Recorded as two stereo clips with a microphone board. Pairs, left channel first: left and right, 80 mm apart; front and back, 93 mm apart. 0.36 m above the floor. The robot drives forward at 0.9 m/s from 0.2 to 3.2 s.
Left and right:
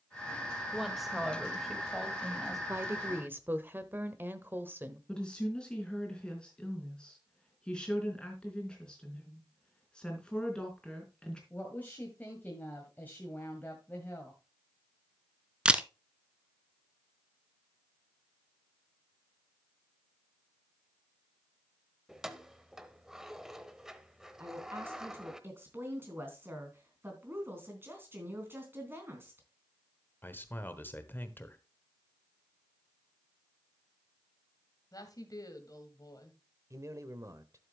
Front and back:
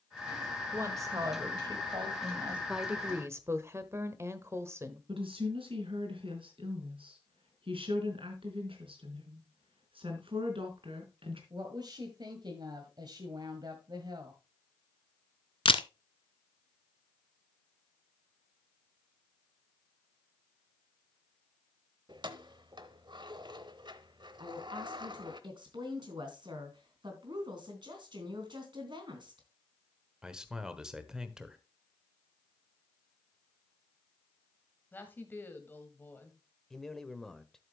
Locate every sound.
0.7 s a woman speaking: 175° right, 1.5 m; by 2.6 s straight behind, 3 m
2.7 s a woman speaking: 95° right, 0.9 m; by 5.0 s 140° right, 1.0 m
5.1 s a woman speaking: 170° left, 3.5 m
11.5 s a woman speaking: 155° left, 1.8 m
15.7 s a camera shutter: 10° right, 0.6 m
22.1 s keys jangling: 175° right, 0.8 m
24.4 s a woman speaking: 150° right, 3.5 m
30.2 s a man speaking: 105° left, 1.1 m
34.9 s a woman speaking: 65° left, 2 m
36.7 s a man speaking: 85° right, 1.0 m